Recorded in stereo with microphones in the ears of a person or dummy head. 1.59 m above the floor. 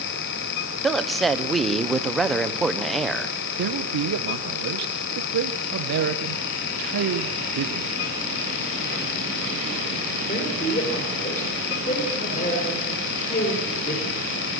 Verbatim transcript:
Philip said we with a rather important air. There will be, among others, the great American tire businessman. There will be, among others, the great American tire businessman.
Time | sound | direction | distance
0.8 | a woman speaking | centre (ahead or behind) | 1.0 m
3.6 | a man speaking | 65° right (ahead or behind) | 1.1 m
10.3 | a man speaking | 45° left (ahead or behind) | 4.5 m